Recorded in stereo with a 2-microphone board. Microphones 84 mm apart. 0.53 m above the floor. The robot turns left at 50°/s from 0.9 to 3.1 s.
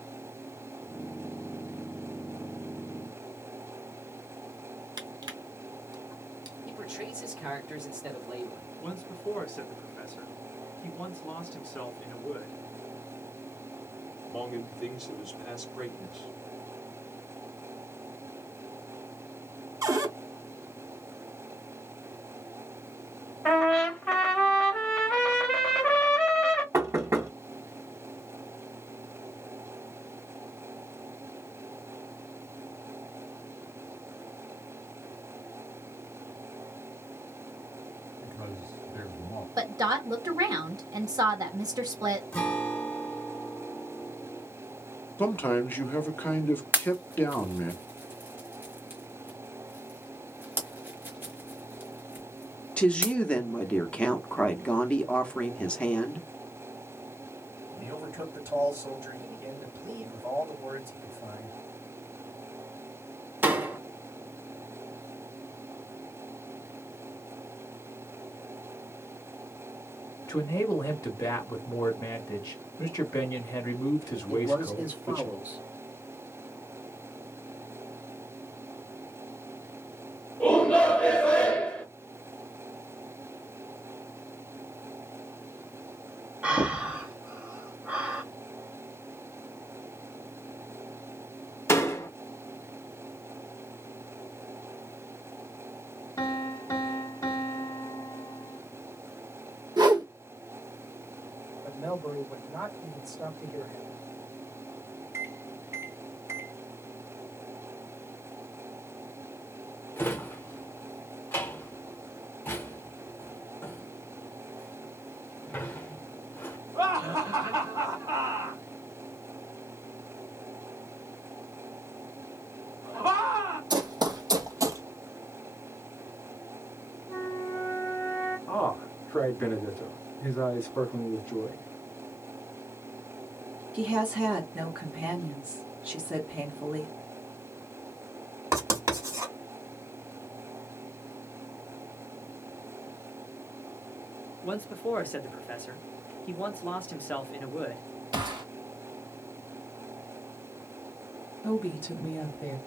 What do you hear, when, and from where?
5.0 s crushing: 65° right (ahead or behind), 0.9 m
6.7 s a man speaking: 15° right (ahead or behind), 1.7 m
8.8 s a man speaking: 20° left (ahead or behind), 1.6 m
14.3 s a man speaking: 5° right (ahead or behind), 1.5 m
19.8 s a cupboard door: 45° right (ahead or behind), 0.7 m
23.4 s a trumpet: 10° left (ahead or behind), 1.4 m
26.7 s knocking: 45° right (ahead or behind), 1.2 m
38.2 s a man speaking: 35° right (ahead or behind), 2.5 m
39.6 s a woman speaking: 55° right (ahead or behind), 1.1 m
42.3 s a guitar: 15° left (ahead or behind), 1.7 m
45.2 s a man speaking: 25° left (ahead or behind), 0.9 m
46.7 s a pop: 25° right (ahead or behind), 1.2 m
52.8 s a woman speaking: 15° left (ahead or behind), 0.7 m
57.7 s a man speaking: 30° right (ahead or behind), 2.5 m
63.4 s a door slam: 25° right (ahead or behind), 1.1 m
70.3 s a man speaking: 40° left (ahead or behind), 0.7 m
74.3 s a man speaking: 25° right (ahead or behind), 1.1 m
80.4 s a shout: 15° left (ahead or behind), 1.3 m
86.4 s breathing: 15° right (ahead or behind), 1.0 m
91.7 s a door slam: 35° left (ahead or behind), 0.7 m
96.2 s a piano: 50° left (ahead or behind), 0.7 m
99.8 s a whoosh: 65° right (ahead or behind), 0.9 m
101.6 s a man speaking: centre (ahead or behind), 2 m
105.1 s a microwave: 35° right (ahead or behind), 0.6 m
110.0 s a drawer: 30° left (ahead or behind), 0.7 m
116.8 s laughter: 50° right (ahead or behind), 1.9 m
123.7 s running footsteps: 65° right (ahead or behind), 1.1 m; by 124.8 s 35° right (ahead or behind), 0.7 m
127.1 s a flute: 10° right (ahead or behind), 1.8 m
128.5 s a man speaking: 20° left (ahead or behind), 1.3 m
133.7 s a woman speaking: 20° right (ahead or behind), 1.1 m
138.5 s writing: 45° right (ahead or behind), 1.7 m
144.4 s a man speaking: 20° left (ahead or behind), 0.7 m
148.1 s a gunshot: 75° right (ahead or behind), 1.2 m
151.4 s a woman speaking: 30° left (ahead or behind), 1.0 m